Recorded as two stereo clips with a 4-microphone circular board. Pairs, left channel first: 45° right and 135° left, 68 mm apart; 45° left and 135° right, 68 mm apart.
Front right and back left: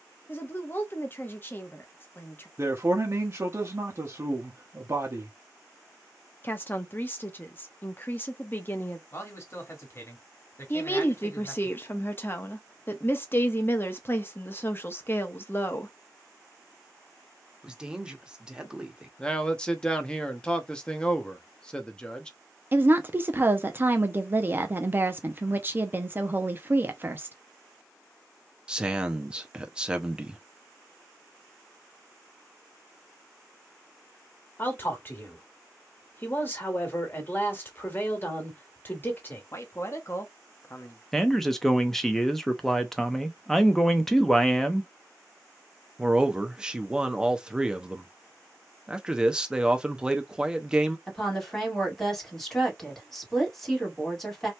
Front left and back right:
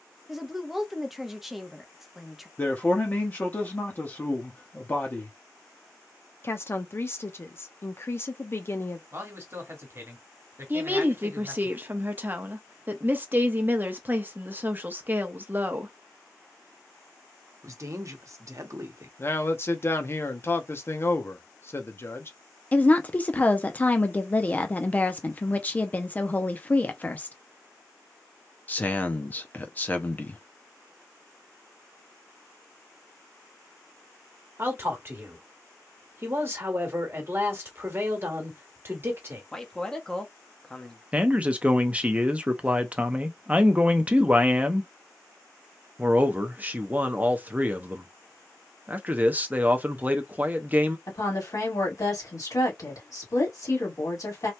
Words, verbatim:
There's a blue wolf in the treasure chamber, explained Trent. Therefore an angel does not assume a body. Cast on three stitches. Increase at the beginning of... While he was still hesitating, he immediately perceived from her tone that Miss Daisy Miller's place in the social scale was low. It was dangerous, deadly. Now let's sit down here and talk this thing over, said the judge. It was not to be supposed that time would give Lydia that embarrassment from which she had been so wholly free at first. Sands at seventy. I'll talk to you. He was, however, at last prevailed on to dictate. Quite poetical. Coming. Sanders is going, she is, replied Tommy. I'm going too, I am. Moreover, she won all three of them. After this, they often played a quiet game. Upon the framework thus constructed, split cedar boards are fat.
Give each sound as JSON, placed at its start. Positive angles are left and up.
{"t": 0.3, "sound": "a woman speaking", "azimuth_deg": -50, "distance_m": 0.8}
{"t": 2.6, "sound": "a man speaking", "azimuth_deg": 100, "distance_m": 1.0}
{"t": 6.4, "sound": "a woman speaking", "azimuth_deg": 10, "distance_m": 0.7}
{"t": 9.1, "sound": "a man speaking", "azimuth_deg": -90, "distance_m": 1.6}
{"t": 10.7, "sound": "a woman speaking", "azimuth_deg": -85, "distance_m": 0.8}
{"t": 17.6, "sound": "a woman speaking", "azimuth_deg": -150, "distance_m": 1.0}
{"t": 19.2, "sound": "a man speaking", "azimuth_deg": 25, "distance_m": 0.7}
{"t": 22.7, "sound": "a woman speaking", "azimuth_deg": 95, "distance_m": 0.6}
{"t": 28.7, "sound": "a man speaking", "azimuth_deg": 75, "distance_m": 0.6}
{"t": 34.6, "sound": "a man speaking", "azimuth_deg": -90, "distance_m": 1.5}
{"t": 39.5, "sound": "a man speaking", "azimuth_deg": -30, "distance_m": 0.9}
{"t": 41.1, "sound": "a man speaking", "azimuth_deg": -125, "distance_m": 0.7}
{"t": 46.0, "sound": "a man speaking", "azimuth_deg": -165, "distance_m": 0.6}
{"t": 51.1, "sound": "a woman speaking", "azimuth_deg": 40, "distance_m": 2.0}